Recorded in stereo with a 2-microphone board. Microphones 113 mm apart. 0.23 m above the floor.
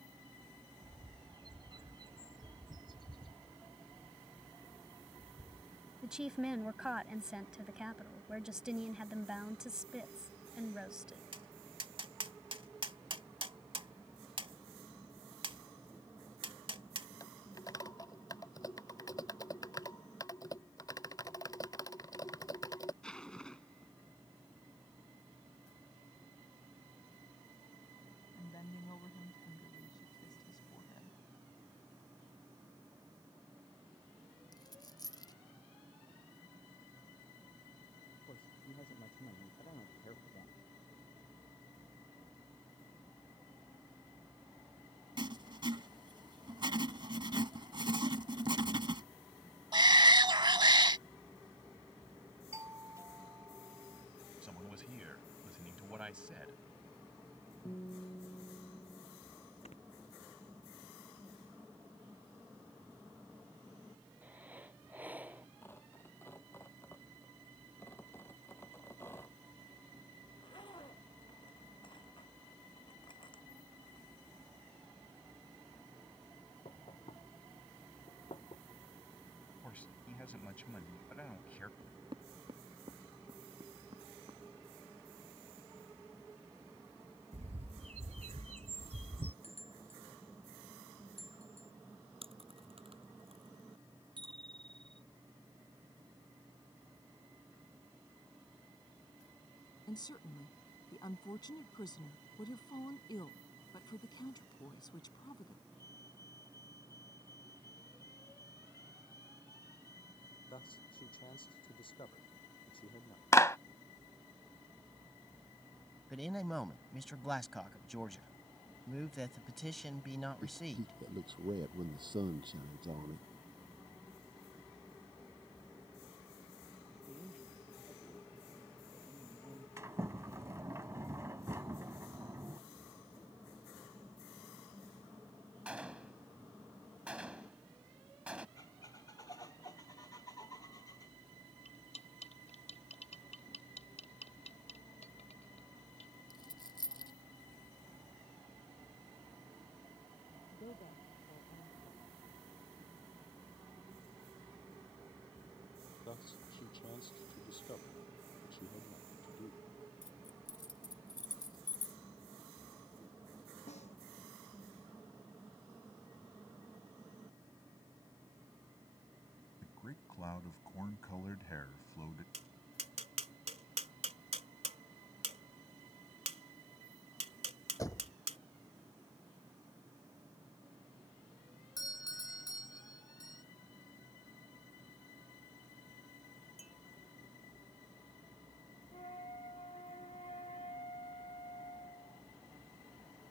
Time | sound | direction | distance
0.8 | a bird | 45° right (ahead or behind) | ?
6.0 | a woman speaking | 5° right (ahead or behind) | ?
11.3 | tapping | 50° right (ahead or behind) | ?
17.2 | typing on a keyboard | 30° left (ahead or behind) | ?
23.0 | a zipper | 10° left (ahead or behind) | ?
28.4 | a woman speaking | 40° left (ahead or behind) | ?
34.5 | a dropped coin | 35° left (ahead or behind) | ?
38.3 | a man speaking | 50° left (ahead or behind) | ?
45.2 | writing | 45° right (ahead or behind) | ?
49.7 | a shout | 45° right (ahead or behind) | ?
52.5 | a doorbell | 25° right (ahead or behind) | ?
54.4 | a man speaking | 10° right (ahead or behind) | ?
57.6 | a guitar | 30° left (ahead or behind) | ?
59.6 | snoring | 75° left (ahead or behind) | ?
64.2 | breathing | 15° right (ahead or behind) | ?
65.6 | tearing paper | 20° left (ahead or behind) | ?
70.3 | a zipper | 45° left (ahead or behind) | ?
76.7 | knocking | 65° left (ahead or behind) | ?
79.6 | a man speaking | 15° left (ahead or behind) | ?
81.8 | knocking | 50° right (ahead or behind) | ?
87.3 | a bird | 80° right | ?
89.4 | a bell | 65° left (ahead or behind) | ?
92.2 | chewing | 55° right (ahead or behind) | ?
94.2 | a bicycle bell | 45° right (ahead or behind) | ?
99.9 | a woman speaking | 40° left (ahead or behind) | ?
105.8 | a fire alarm | 25° left (ahead or behind) | ?
110.5 | a man speaking | 50° left (ahead or behind) | ?
113.3 | a clap | 25° left (ahead or behind) | ?
116.1 | a man speaking | centre (ahead or behind) | ?
120.4 | a man speaking | 45° right (ahead or behind) | ?
126.9 | a woman speaking | 5° right (ahead or behind) | ?
129.8 | a sliding door | 25° right (ahead or behind) | ?
135.7 | a gunshot | 10° right (ahead or behind) | ?
138.6 | a squeak | 35° left (ahead or behind) | ?
141.7 | cutlery clinking | 75° left (ahead or behind) | ?
146.3 | a dropped coin | 40° left (ahead or behind) | ?
150.5 | a woman speaking | 85° left | ?
156.1 | a man speaking | 45° left (ahead or behind) | ?
160.0 | keys jangling | 40° left (ahead or behind) | ?
163.7 | a snare drum | 85° left | ?
169.6 | a man speaking | 30° left (ahead or behind) | ?
172.3 | tapping | 75° right (ahead or behind) | ?
177.8 | a door slam | 30° left (ahead or behind) | ?
181.8 | a doorbell | 35° left (ahead or behind) | ?
186.6 | a clink | 75° left (ahead or behind) | ?
188.9 | a flute | 65° left (ahead or behind) | ?